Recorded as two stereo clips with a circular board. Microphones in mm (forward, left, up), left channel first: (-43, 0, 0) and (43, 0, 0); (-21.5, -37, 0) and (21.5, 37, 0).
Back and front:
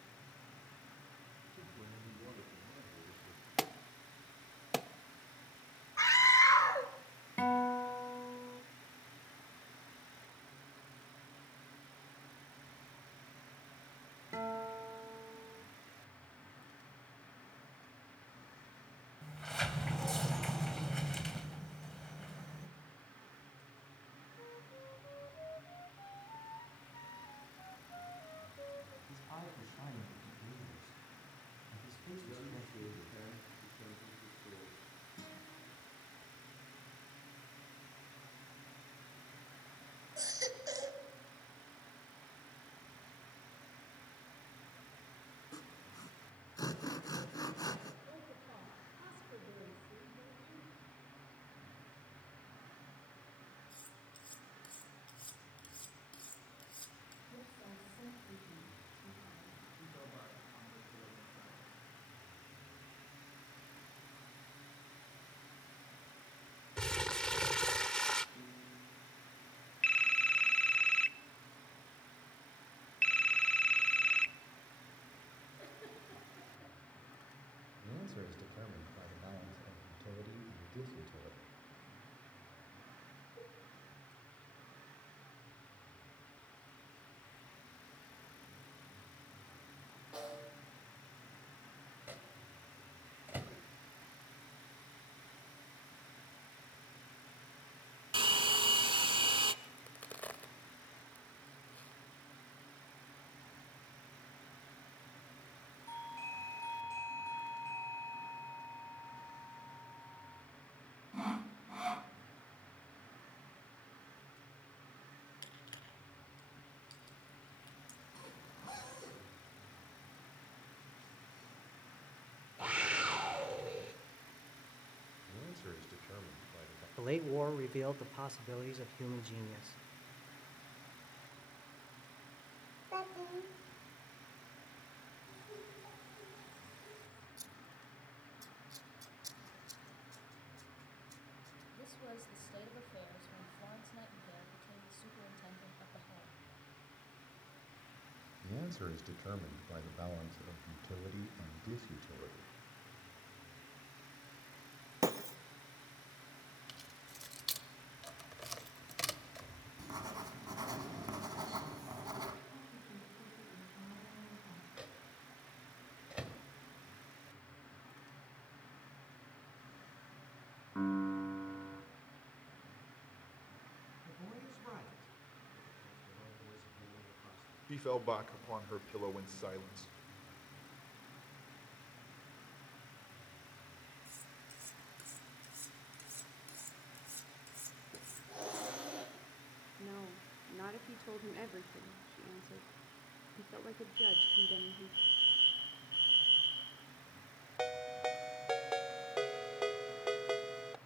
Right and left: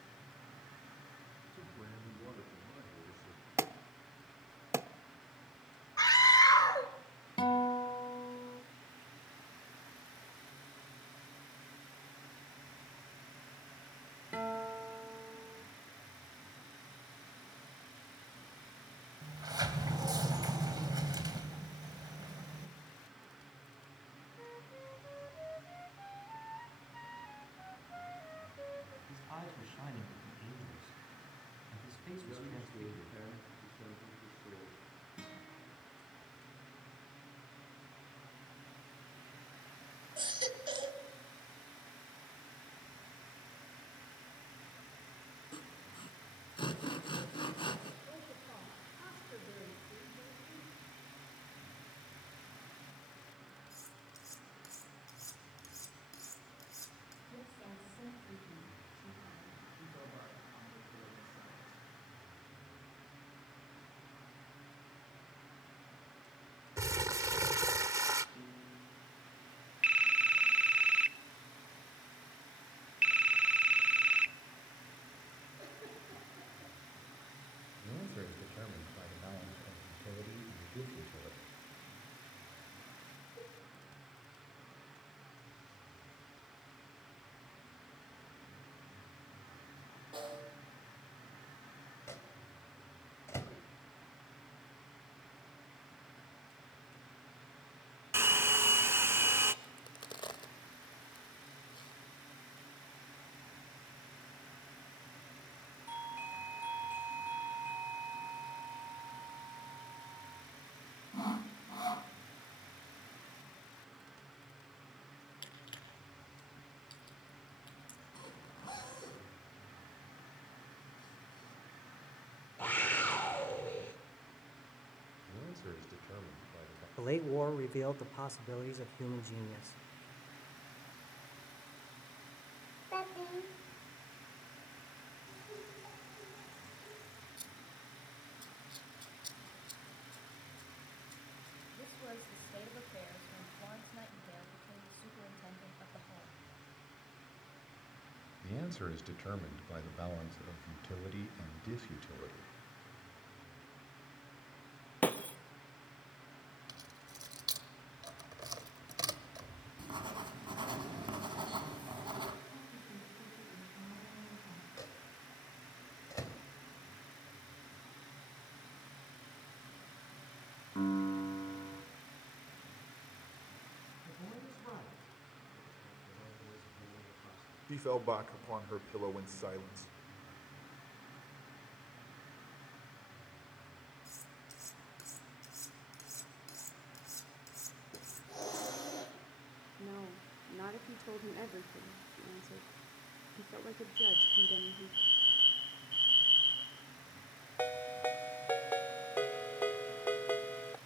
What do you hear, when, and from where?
1.5 s a man speaking: 5° right, 5.5 m; by 3.5 s 20° left, 7 m
3.6 s an alarm: 90° left, 0.6 m
6.0 s a scream: 145° right, 2 m
7.4 s a guitar: 110° right, 1.7 m
14.3 s a guitar: 10° left, 0.7 m
19.2 s a sliding door: 95° left, 3 m
24.4 s a flute: 160° left, 0.9 m
29.1 s a man speaking: 140° left, 3.5 m
32.2 s a man speaking: 135° left, 5.5 m
35.2 s a guitar: 140° left, 5.5 m
40.2 s a baby crying: 45° left, 1.7 m
45.5 s sawing: 135° right, 1.8 m
48.0 s a woman speaking: 20° right, 7 m
53.7 s cutlery clinking: 170° right, 3.5 m
57.3 s a woman speaking: 145° left, 8 m
59.8 s a man speaking: 110° left, 6 m
66.8 s crumpling: 100° left, 0.9 m
68.3 s a piano: 130° left, 5 m
69.8 s a phone ringing: 120° left, 0.5 m
75.6 s a giggle: 105° left, 6.5 m
77.8 s a man speaking: straight ahead, 2.5 m
83.4 s a cowbell: 160° right, 5.5 m
90.1 s a snare drum: 75° left, 10 m
92.1 s a microwave: 65° right, 2 m
98.1 s a hair dryer: straight ahead, 0.9 m
99.6 s a crack: 110° right, 1.2 m
105.9 s a doorbell: 125° left, 3.5 m
111.1 s sawing: 80° right, 0.9 m
115.4 s crushing: 145° right, 6 m
118.1 s a zipper: 150° right, 4 m
122.6 s a scream: 65° right, 1.3 m
125.3 s a man speaking: 90° left, 2 m
127.0 s a man speaking: 75° right, 1.0 m
132.9 s a child speaking: 50° right, 1.4 m
135.3 s dripping: 155° left, 8.5 m
137.4 s scissors: 40° left, 2.5 m
141.7 s a woman speaking: 170° left, 2 m
148.4 s a man speaking: 35° right, 1.7 m
155.0 s breaking glass: 50° right, 1.2 m
156.7 s keys jangling: 90° left, 1.4 m
159.8 s writing: 40° left, 2 m
162.5 s a woman speaking: 120° left, 9.5 m
164.8 s a microwave: 75° right, 1.8 m
170.8 s a piano: 110° right, 4 m
174.1 s a man speaking: 85° right, 3.5 m
177.7 s a man speaking: 105° left, 1.1 m
184.1 s cutlery clinking: 65° right, 3 m
187.9 s a hiss: 75° right, 4 m
189.8 s a woman speaking: 65° left, 0.9 m
194.0 s a fire alarm: 55° left, 5.5 m
197.6 s a ringtone: 75° right, 0.6 m